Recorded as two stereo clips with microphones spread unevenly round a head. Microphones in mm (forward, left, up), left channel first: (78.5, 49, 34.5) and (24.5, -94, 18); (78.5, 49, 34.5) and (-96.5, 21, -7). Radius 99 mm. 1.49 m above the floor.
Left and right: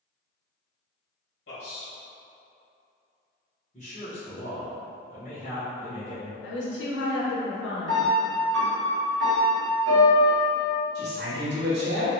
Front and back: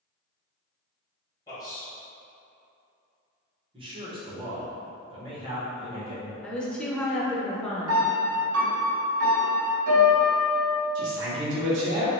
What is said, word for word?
Us. Be sure it's the law, but may hap it may get I was too high up in the phone. She sank into a chair?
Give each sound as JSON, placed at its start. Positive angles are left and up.
{"t": 1.5, "sound": "a man speaking", "azimuth_deg": 80, "distance_m": 1.8}
{"t": 3.7, "sound": "a man speaking", "azimuth_deg": 130, "distance_m": 1.5}
{"t": 6.4, "sound": "a woman speaking", "azimuth_deg": 95, "distance_m": 0.8}
{"t": 7.9, "sound": "a piano", "azimuth_deg": -140, "distance_m": 0.7}
{"t": 10.9, "sound": "a man speaking", "azimuth_deg": -140, "distance_m": 0.8}